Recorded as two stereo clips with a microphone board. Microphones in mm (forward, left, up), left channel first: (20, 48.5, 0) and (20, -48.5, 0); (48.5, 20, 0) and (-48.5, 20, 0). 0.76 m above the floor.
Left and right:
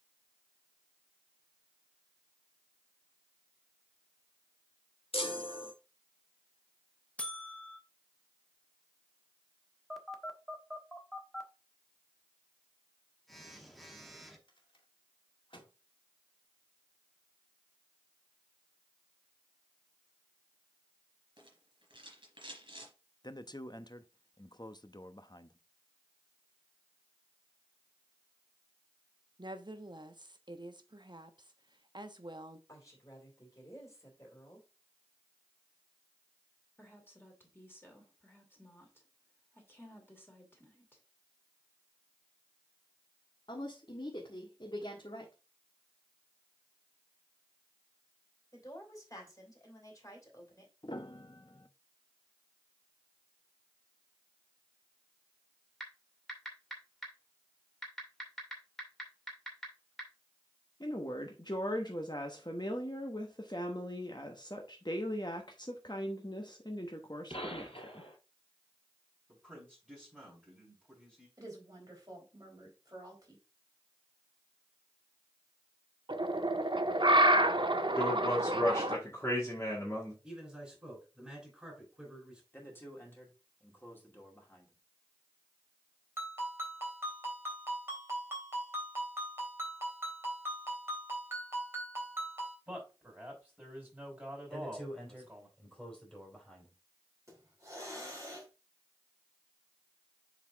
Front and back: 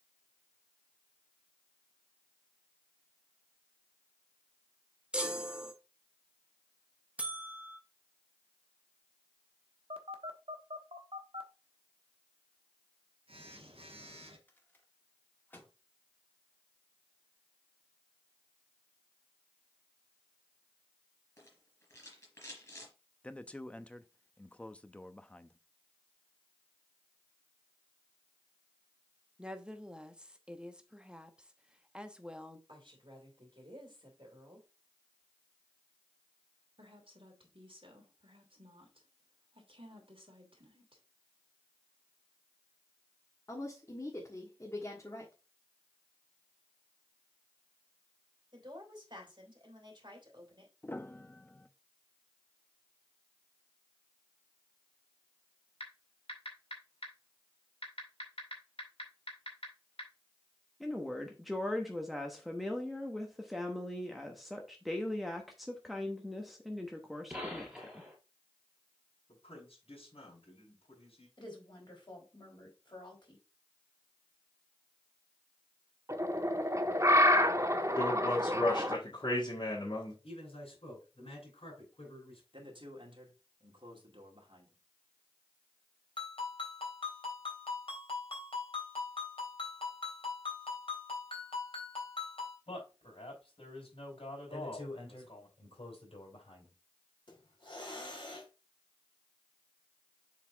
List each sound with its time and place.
5.1 s a chime: 100° left, 1.3 m
7.2 s a buzzer: 135° left, 0.9 m
9.9 s a phone buzzing: straight behind, 1.0 m
14.5 s a rattle: 70° left, 2.0 m
21.4 s a rattle: 60° right, 3.5 m
23.2 s a man speaking: 75° left, 0.6 m
29.4 s a woman speaking: 100° right, 0.9 m
32.7 s a woman speaking: 145° left, 2.5 m
36.8 s a woman speaking: 155° left, 2.5 m
43.5 s a woman speaking: 60° left, 1.5 m
48.5 s a woman speaking: 140° left, 3 m
50.8 s a piano: 65° left, 0.6 m
55.8 s typing on a keyboard: straight ahead, 2.5 m
60.8 s a woman speaking: 90° left, 0.9 m
67.3 s a gunshot: 100° left, 3 m
69.3 s a man speaking: 10° right, 3.5 m
71.4 s a woman speaking: 40° right, 4 m
76.1 s a bird: 120° right, 0.7 m
78.0 s a man speaking: 25° left, 1.9 m
80.2 s a man speaking: 5° right, 4.5 m
82.5 s a man speaking: 155° left, 2 m
86.2 s a ringtone: 25° right, 3 m
92.7 s a man speaking: 20° right, 4.5 m
94.5 s a man speaking: straight ahead, 3.5 m
97.3 s a hiss: 35° right, 3 m